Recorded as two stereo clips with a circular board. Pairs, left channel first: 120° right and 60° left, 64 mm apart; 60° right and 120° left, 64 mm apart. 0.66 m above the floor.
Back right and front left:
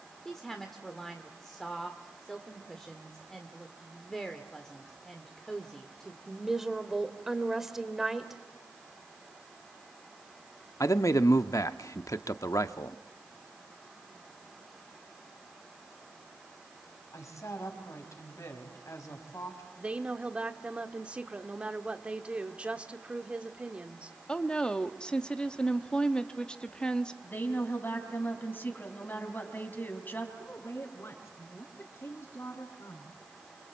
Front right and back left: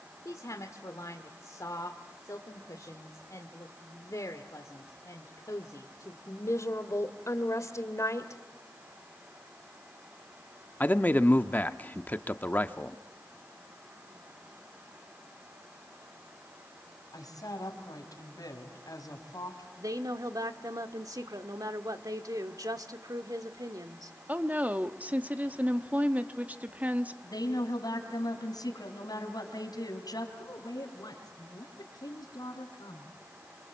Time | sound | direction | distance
0.2 | a woman speaking | 35° right | 1.6 m
6.3 | a woman speaking | 25° right | 2.5 m
10.8 | a man speaking | 115° right | 1.0 m
17.1 | a woman speaking | 80° right | 5.5 m
19.8 | a woman speaking | 130° left | 1.4 m
24.3 | a woman speaking | 170° left | 1.2 m
27.2 | a woman speaking | 60° right | 4 m
30.4 | a woman speaking | 70° right | 5.5 m